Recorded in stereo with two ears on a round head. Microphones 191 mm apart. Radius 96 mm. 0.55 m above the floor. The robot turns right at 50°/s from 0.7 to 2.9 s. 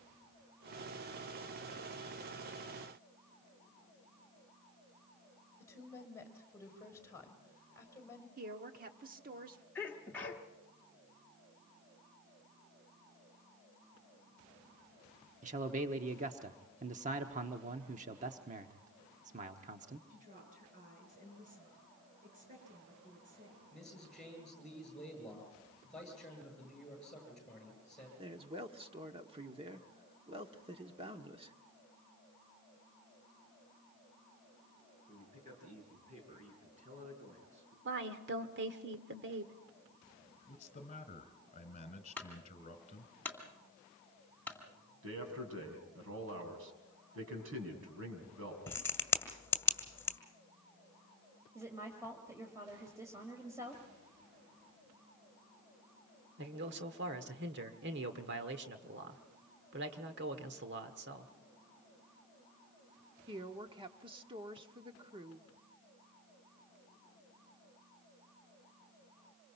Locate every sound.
5.6 s a woman speaking: 15° left (ahead or behind), 3 m
8.4 s a woman speaking: 40° right (ahead or behind), 1.3 m
9.8 s a sneeze: 10° left (ahead or behind), 1.6 m
15.4 s a man speaking: 35° right (ahead or behind), 1.0 m
20.1 s a woman speaking: 35° right (ahead or behind), 9 m
23.7 s a man speaking: 5° left (ahead or behind), 9.5 m
28.2 s a man speaking: 25° right (ahead or behind), 1.4 m
35.1 s a man speaking: 35° right (ahead or behind), 6.5 m
37.9 s a woman speaking: 55° right (ahead or behind), 1.7 m
40.5 s a man speaking: 35° left (ahead or behind), 2.5 m
42.2 s a clunk: 10° left (ahead or behind), 2.5 m
45.0 s a man speaking: 75° right (ahead or behind), 5 m
48.7 s a crack: 10° left (ahead or behind), 1.6 m
51.5 s a woman speaking: 15° right (ahead or behind), 2 m
56.4 s a man speaking: 55° right (ahead or behind), 1.4 m
63.3 s a woman speaking: 25° right (ahead or behind), 1.1 m